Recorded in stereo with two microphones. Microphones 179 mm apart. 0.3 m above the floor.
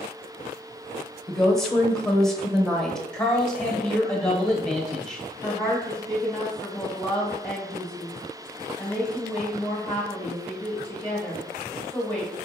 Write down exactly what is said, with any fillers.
The goats were enclosed for the night. Carls had here a double advantage. Her heart is big enough for both love and duty, and they can wait more happily if they do it together. So wait.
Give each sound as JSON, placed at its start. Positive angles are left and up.
{"t": 1.3, "sound": "a woman speaking", "side_deg": 5, "distance_m": 0.8}
{"t": 3.1, "sound": "a man speaking", "side_deg": 5, "distance_m": 1.4}
{"t": 5.4, "sound": "a woman speaking", "side_deg": 5, "distance_m": 1.5}